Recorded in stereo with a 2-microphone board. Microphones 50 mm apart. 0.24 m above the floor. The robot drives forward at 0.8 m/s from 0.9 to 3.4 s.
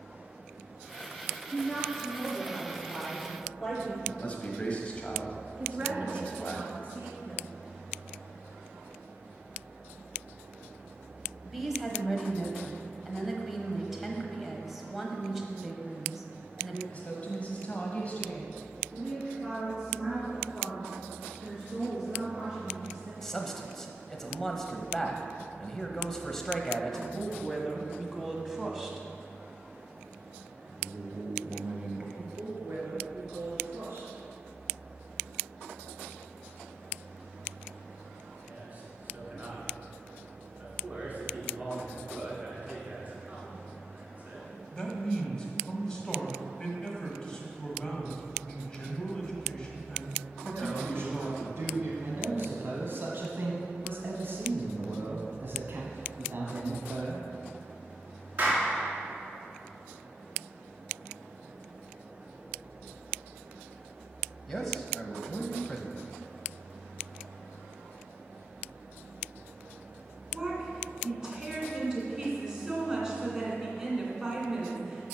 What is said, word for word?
He knocked more than on his eye, liking him. Must be Grace's child. His reputation preceded him. Bees had them ready to open, and then the queen laid ten pretty eggs, one in each of the big rooms. And then so to Missus Todd yesterday. Substance. It's a monster bat, and here goes for a strike at it. Cold weather we call trust. Cold weather we call trust. Yes, so not. Of course, it's long, but I think that's a compliment. That means, from the start, an effort to secure balance between general education and particular duty. I don't suppose such a thing was ever seen in the world as a cat without any fur. Yes, I will join you presently. Mark, you tear it into pieces so much so that at the end of five minutes,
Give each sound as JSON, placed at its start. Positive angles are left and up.
{"t": 1.5, "sound": "a woman speaking", "side_deg": 5, "distance_m": 2.5}
{"t": 4.0, "sound": "a man speaking", "side_deg": 30, "distance_m": 1.4}
{"t": 5.6, "sound": "a woman speaking", "side_deg": -35, "distance_m": 2.5}
{"t": 11.4, "sound": "a woman speaking", "side_deg": -5, "distance_m": 1.3}
{"t": 16.9, "sound": "a woman speaking", "side_deg": 30, "distance_m": 1.1}
{"t": 18.9, "sound": "a woman speaking", "side_deg": -10, "distance_m": 3.0}
{"t": 23.2, "sound": "a man speaking", "side_deg": 10, "distance_m": 1.0}
{"t": 26.9, "sound": "a woman speaking", "side_deg": -5, "distance_m": 1.5}
{"t": 30.7, "sound": "a man speaking", "side_deg": -25, "distance_m": 1.1}
{"t": 32.2, "sound": "a woman speaking", "side_deg": -55, "distance_m": 3.0}
{"t": 38.5, "sound": "a man speaking", "side_deg": -35, "distance_m": 3.0}
{"t": 44.7, "sound": "a man speaking", "side_deg": 15, "distance_m": 1.7}
{"t": 50.5, "sound": "a man speaking", "side_deg": -55, "distance_m": 3.5}
{"t": 52.0, "sound": "a man speaking", "side_deg": -50, "distance_m": 1.4}
{"t": 58.4, "sound": "a clap", "side_deg": -40, "distance_m": 2.5}
{"t": 64.5, "sound": "a man speaking", "side_deg": 5, "distance_m": 1.0}
{"t": 70.3, "sound": "a woman speaking", "side_deg": -15, "distance_m": 2.5}